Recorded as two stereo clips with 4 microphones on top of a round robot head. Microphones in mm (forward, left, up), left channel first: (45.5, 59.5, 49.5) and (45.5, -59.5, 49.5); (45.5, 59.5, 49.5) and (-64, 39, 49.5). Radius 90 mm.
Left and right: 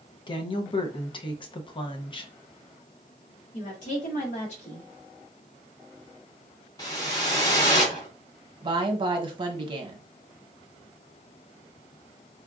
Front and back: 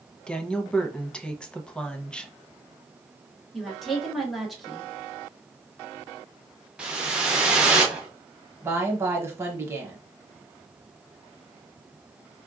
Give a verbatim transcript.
Daniel Burton takes the plunge. You have taken my latchkey. By and by the fun began.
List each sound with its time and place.
0.3 s a woman speaking: 90° left, 0.7 m
3.5 s a woman speaking: 100° left, 1.6 m
6.8 s a whoosh: 120° left, 0.5 m
8.6 s a woman speaking: 110° right, 1.0 m